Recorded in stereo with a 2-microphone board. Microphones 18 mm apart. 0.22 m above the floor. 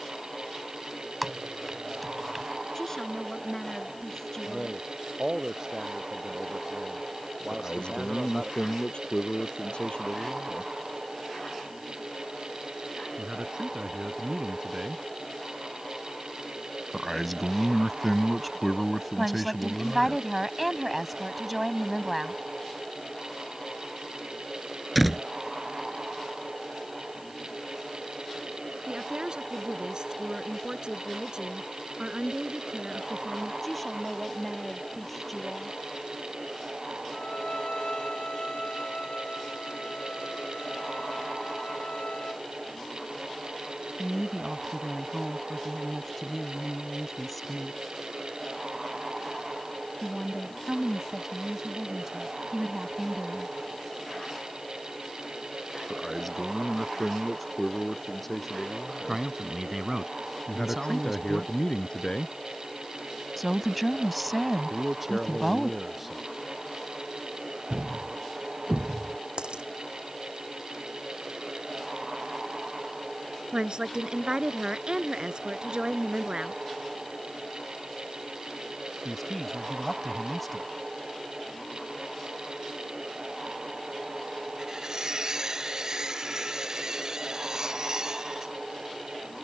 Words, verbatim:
You shall know what manner of beast you are. Nay, all that standeth have been overthrown, whilst the banner of nothing which quivereth insatiable. We had a treat, I hear, at the meeting today. Her eyes gleam, her thin lips quiver with insatiable desire. Invited her and her escort to join him and Blount. The affairs of the Buddhist or imported religion are under the care of the family. You shall know what manner of beast you are. I knew he ought to be going home, for he had much to do and many arrangements to make. He wondered how many such miserable winters he would have to endure. Her eyes gleam and her thin lips quiver with insatiable desire. Triumphantly they wrote. We had a treat, I hear, at the meeting today. So the journal said, with the boat. Flintshlichten invited her and her escort to join him and Blount. These keys were given up to him instantly.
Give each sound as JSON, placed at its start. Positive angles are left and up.
{"t": 1.2, "sound": "typing on a keyboard", "side_deg": -5}
{"t": 2.8, "sound": "a woman speaking", "side_deg": 30}
{"t": 4.5, "sound": "a man speaking", "side_deg": -35}
{"t": 7.5, "sound": "a man speaking", "side_deg": 75}
{"t": 13.2, "sound": "a man speaking", "side_deg": -45}
{"t": 16.9, "sound": "a man speaking", "side_deg": 0}
{"t": 19.2, "sound": "a woman speaking", "side_deg": -5}
{"t": 24.9, "sound": "a door slam", "side_deg": -5}
{"t": 28.9, "sound": "a woman speaking", "side_deg": -50}
{"t": 33.6, "sound": "a woman speaking", "side_deg": 10}
{"t": 37.1, "sound": "a violin", "side_deg": 80}
{"t": 44.0, "sound": "a woman speaking", "side_deg": 10}
{"t": 50.0, "sound": "a woman speaking", "side_deg": -30}
{"t": 55.9, "sound": "a man speaking", "side_deg": 15}
{"t": 59.1, "sound": "a man speaking", "side_deg": -10}
{"t": 60.5, "sound": "a man speaking", "side_deg": 65}
{"t": 63.4, "sound": "a woman speaking", "side_deg": 0}
{"t": 64.7, "sound": "a man speaking", "side_deg": -5}
{"t": 67.7, "sound": "a thud", "side_deg": -70}
{"t": 69.4, "sound": "a dropped coin", "side_deg": -75}
{"t": 73.5, "sound": "a woman speaking", "side_deg": -55}
{"t": 79.0, "sound": "a man speaking", "side_deg": 10}
{"t": 84.6, "sound": "cutlery clinking", "side_deg": -45}